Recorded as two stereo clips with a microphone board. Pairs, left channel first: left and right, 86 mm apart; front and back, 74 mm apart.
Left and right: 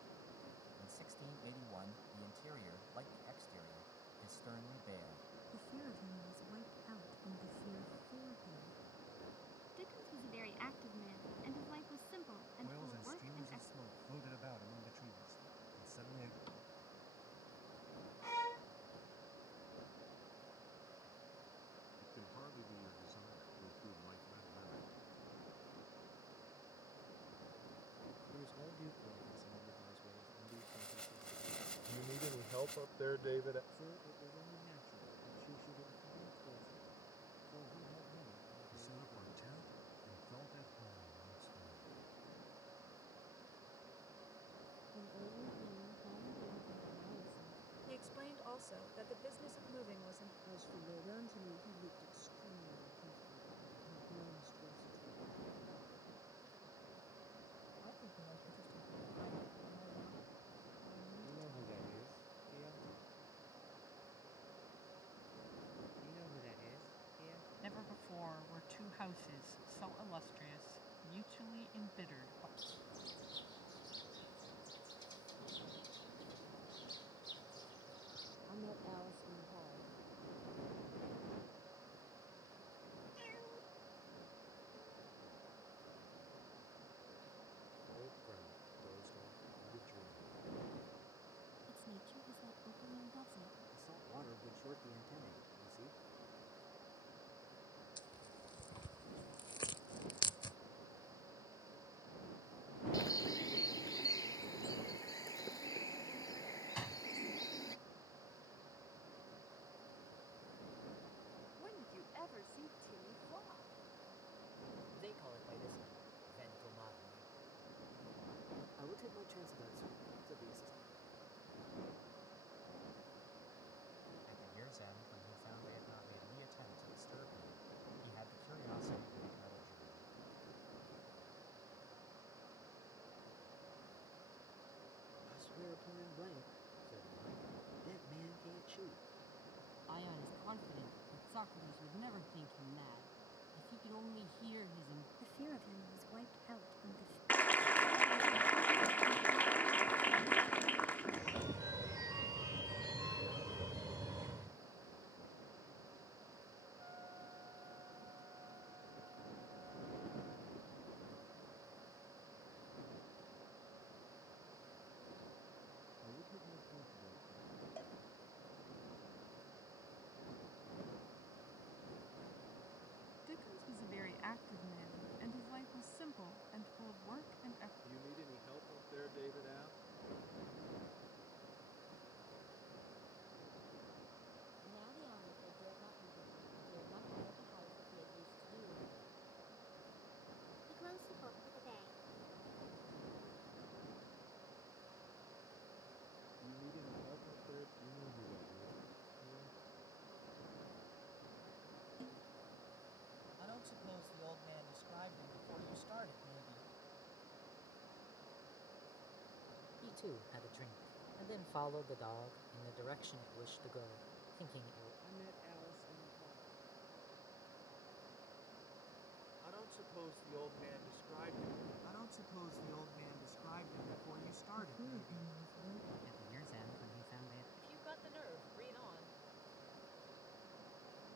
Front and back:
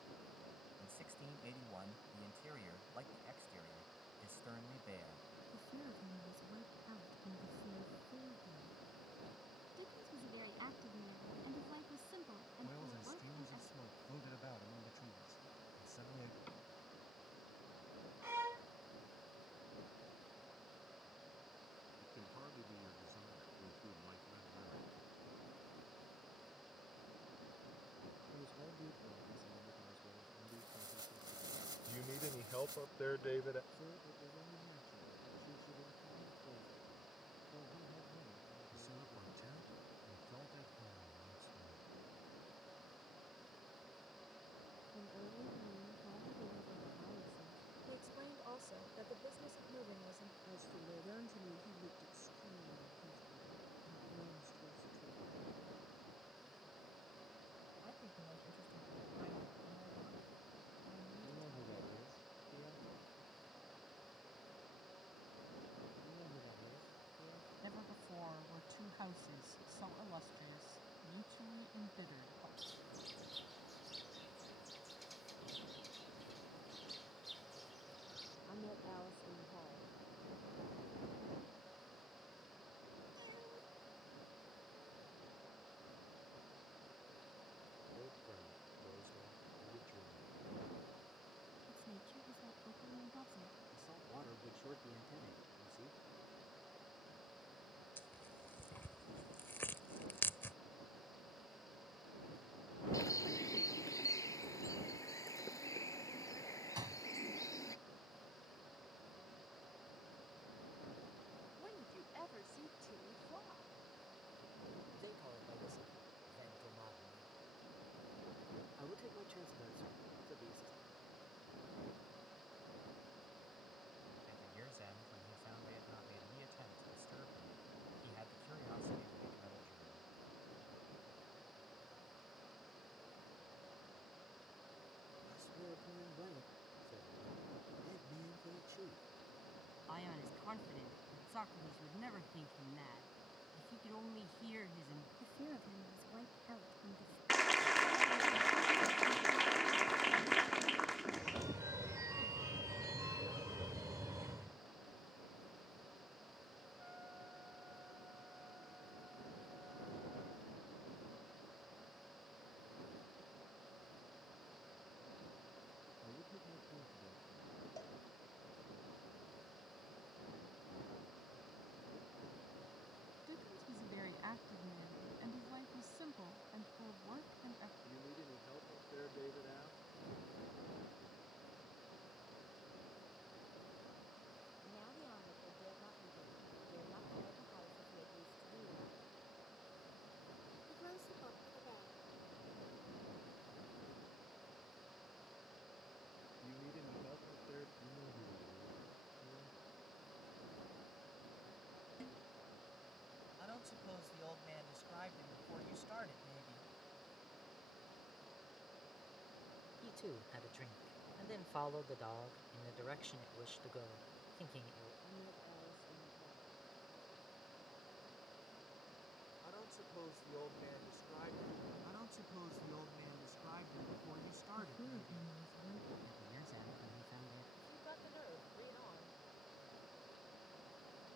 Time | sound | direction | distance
0.8 | a man speaking | 120° right | ?
5.5 | a woman speaking | 150° right | ?
9.8 | a woman speaking | 165° left | ?
12.6 | a man speaking | 35° right | ?
16.5 | a cupboard door | 75° left | ?
18.2 | a violin | 135° left | ?
22.0 | a man speaking | 135° left | ?
28.3 | a man speaking | 175° left | ?
30.5 | tearing paper | 170° left | ?
31.9 | a man speaking | 70° right | ?
33.7 | a man speaking | 35° left | ?
38.7 | a man speaking | 140° left | ?
44.9 | a woman speaking | 80° right | ?
47.9 | a woman speaking | 175° right | ?
50.5 | a woman speaking | 130° right | ?
57.8 | a woman speaking | 120° left | ?
61.2 | a man speaking | 35° right | ?
66.0 | a man speaking | 5° right | ?
67.6 | a woman speaking | 170° left | ?
72.6 | a bird | 90° left | ?
78.5 | a woman speaking | 60° right | ?
83.2 | a cat meowing | 165° left | ?
88.0 | a man speaking | 135° right | ?
91.7 | a woman speaking | 105° right | ?
93.7 | a man speaking | 105° right | ?
98.0 | tearing paper | 60° left | ?
102.9 | a bird | 45° left | ?
106.8 | a door slam | 170° left | ?
111.6 | a woman speaking | 70° left | ?
115.0 | a man speaking | 160° right | ?
118.8 | a man speaking | 115° right | ?
124.3 | a man speaking | 125° left | ?
135.3 | a man speaking | 160° right | ?
139.9 | a man speaking | 90° right | ?
145.2 | a woman speaking | straight behind | ?
147.3 | a clap | 85° left | ?
151.1 | a phone ringing | 135° right | ?
156.7 | a trumpet | 120° right | ?
166.0 | a man speaking | 45° right | ?
167.8 | a cowbell | 25° left | ?
173.3 | a woman speaking | 150° left | ?
177.8 | a man speaking | 5° right | ?
184.6 | a woman speaking | 60° right | ?
190.7 | a woman speaking | 20° left | ?
196.4 | a man speaking | 75° right | ?
197.8 | a man speaking | 25° left | ?
202.0 | a snare drum | 90° right | ?
203.4 | a man speaking | 90° right | ?
209.8 | a man speaking | 80° left | ?
215.0 | a woman speaking | 5° right | ?
219.4 | a man speaking | 25° right | ?
221.8 | a man speaking | 140° left | ?
224.6 | a woman speaking | 50° right | ?
226.1 | a man speaking | 150° left | ?
227.6 | a woman speaking | 10° right | ?